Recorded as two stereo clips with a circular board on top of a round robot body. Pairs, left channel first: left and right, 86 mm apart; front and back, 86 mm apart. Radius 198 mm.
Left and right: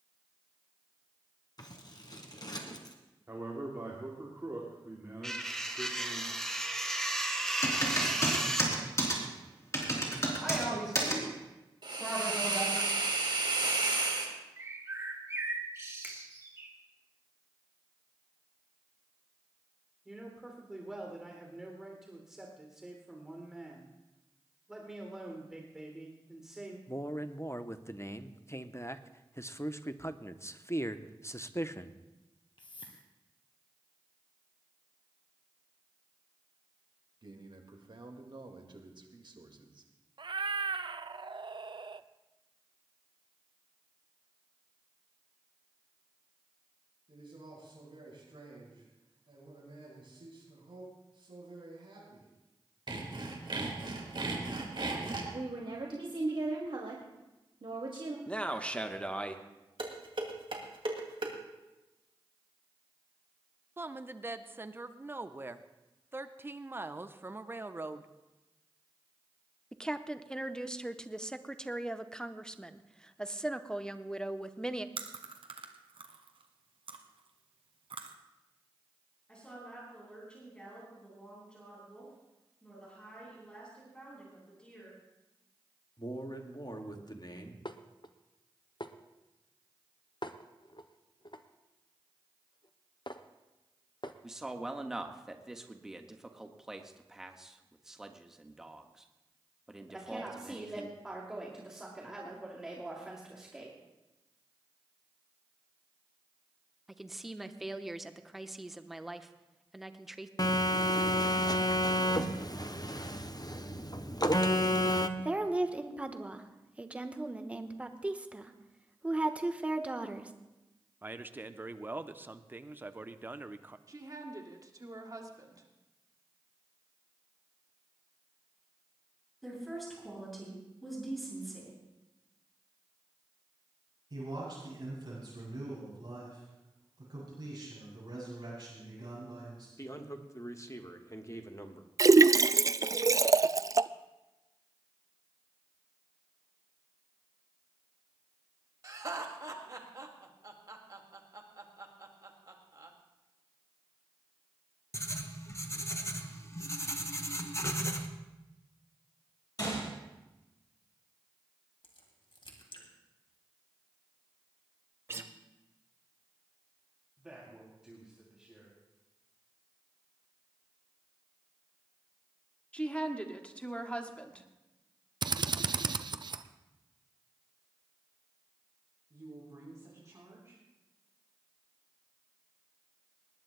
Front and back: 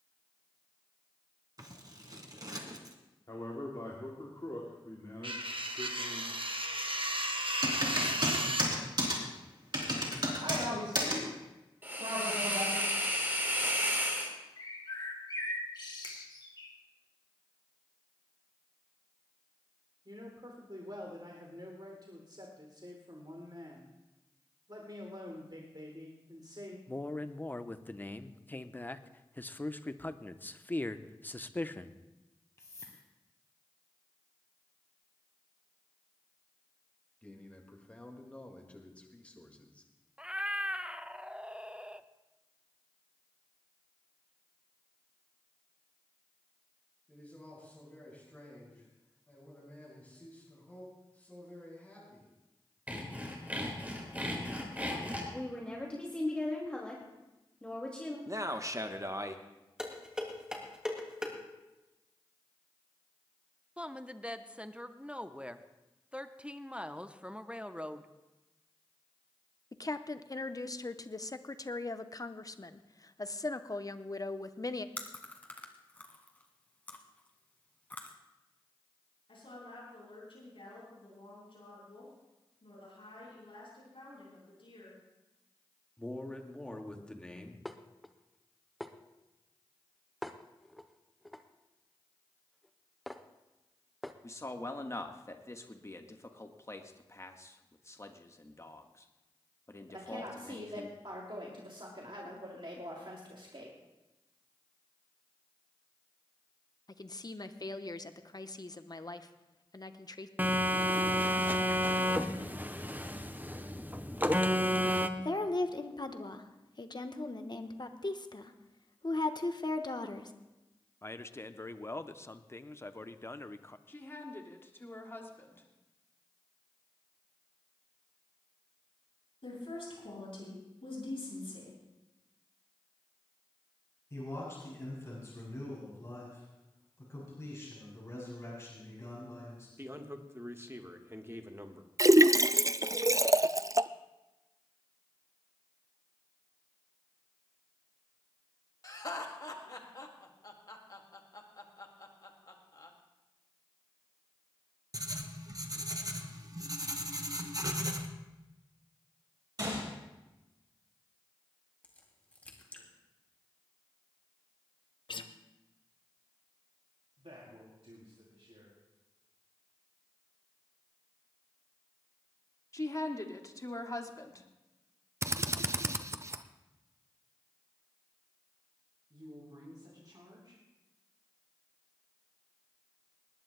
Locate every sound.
1.6 s scissors: 135° left, 1.6 m
3.3 s a man speaking: 35° right, 2.5 m
5.2 s cutlery clinking: 175° left, 1.5 m
7.6 s typing on a keyboard: 145° left, 3.5 m
10.4 s a woman speaking: 175° left, 7 m
11.8 s a hiss: 115° right, 3 m
14.6 s a bird: 35° right, 2.5 m
16.0 s a finger snap: 20° right, 3 m
20.1 s a man speaking: 175° right, 2 m
26.9 s a man speaking: 55° left, 1.0 m
32.6 s a whoosh: 60° left, 2 m
37.2 s a man speaking: 75° right, 1.9 m
40.2 s a cat meowing: 100° right, 0.7 m
47.1 s a man speaking: 75° right, 6 m
52.9 s sawing: 110° right, 3.5 m
55.3 s a woman speaking: 75° right, 2.5 m
58.3 s a man speaking: 160° left, 1.2 m
59.8 s dishes clattering: 100° right, 2.5 m
63.8 s a woman speaking: 115° right, 1.0 m
69.7 s a woman speaking: 15° left, 1.0 m
75.0 s chewing: 75° right, 1.1 m
79.3 s a woman speaking: 10° left, 9 m
86.0 s a man speaking: 75° left, 1.9 m
87.7 s dishes clattering: 90° left, 1.0 m
94.2 s a man speaking: 10° right, 1.4 m
99.9 s a woman speaking: 170° right, 2.5 m
106.9 s a woman speaking: 5° right, 1.1 m
110.4 s a phone buzzing: 115° left, 1.0 m
115.2 s a woman speaking: 15° right, 1.4 m
121.0 s a man speaking: 35° right, 0.9 m
123.9 s a woman speaking: 55° right, 2 m
129.4 s a woman speaking: straight ahead, 7.5 m
134.1 s a man speaking: 55° right, 6.5 m
139.8 s a man speaking: 130° left, 1.5 m
142.0 s a splash: 135° right, 0.5 m
148.8 s laughter: 45° right, 2.5 m
154.9 s writing: 140° left, 1.5 m
159.6 s a gunshot: 135° left, 3.5 m
161.8 s a crack: 75° left, 2.5 m
165.1 s a guitar: 25° right, 0.8 m
167.2 s a man speaking: 170° right, 3 m
172.7 s a woman speaking: 20° left, 1.8 m
175.2 s a drill: 120° right, 0.6 m
179.1 s a woman speaking: 140° right, 4.5 m